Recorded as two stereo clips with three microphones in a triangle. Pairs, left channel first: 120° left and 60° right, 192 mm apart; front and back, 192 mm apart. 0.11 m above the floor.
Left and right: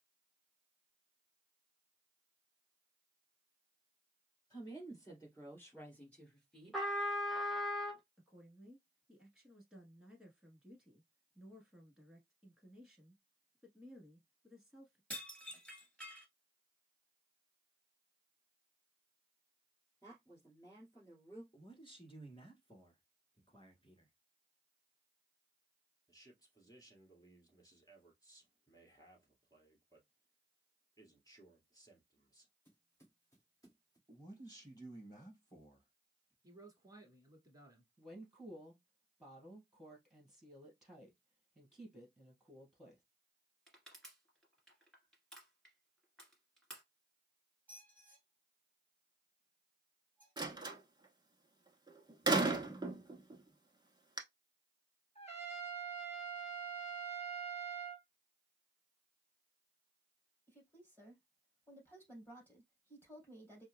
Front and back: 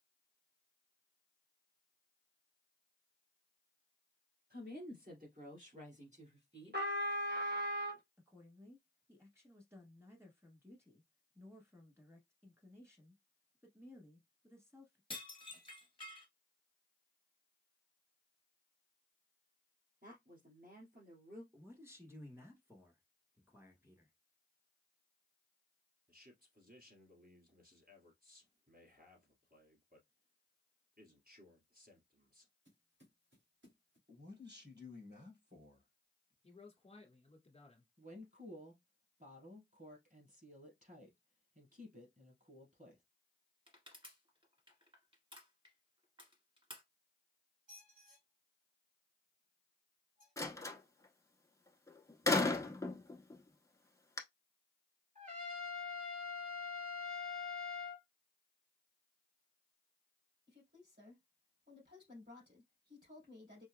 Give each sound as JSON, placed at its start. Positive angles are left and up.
{"t": 4.5, "sound": "a woman speaking", "azimuth_deg": -175, "distance_m": 2.5}
{"t": 6.7, "sound": "a trumpet", "azimuth_deg": -150, "distance_m": 0.7}
{"t": 8.2, "sound": "a woman speaking", "azimuth_deg": -140, "distance_m": 1.1}
{"t": 15.1, "sound": "dishes clattering", "azimuth_deg": 40, "distance_m": 1.3}
{"t": 20.0, "sound": "a woman speaking", "azimuth_deg": -170, "distance_m": 1.9}
{"t": 21.5, "sound": "a man speaking", "azimuth_deg": 120, "distance_m": 1.2}
{"t": 26.1, "sound": "a man speaking", "azimuth_deg": -175, "distance_m": 1.8}
{"t": 32.6, "sound": "footsteps", "azimuth_deg": -160, "distance_m": 2.5}
{"t": 34.1, "sound": "a man speaking", "azimuth_deg": -175, "distance_m": 3.0}
{"t": 36.4, "sound": "a man speaking", "azimuth_deg": -5, "distance_m": 1.5}
{"t": 38.0, "sound": "a woman speaking", "azimuth_deg": -145, "distance_m": 2.5}
{"t": 43.7, "sound": "crushing", "azimuth_deg": -155, "distance_m": 1.8}
{"t": 47.7, "sound": "a squeak", "azimuth_deg": -140, "distance_m": 2.0}
{"t": 50.4, "sound": "a door slam", "azimuth_deg": -45, "distance_m": 0.8}
{"t": 55.1, "sound": "a trumpet", "azimuth_deg": 155, "distance_m": 1.2}
{"t": 60.5, "sound": "a woman speaking", "azimuth_deg": -160, "distance_m": 3.5}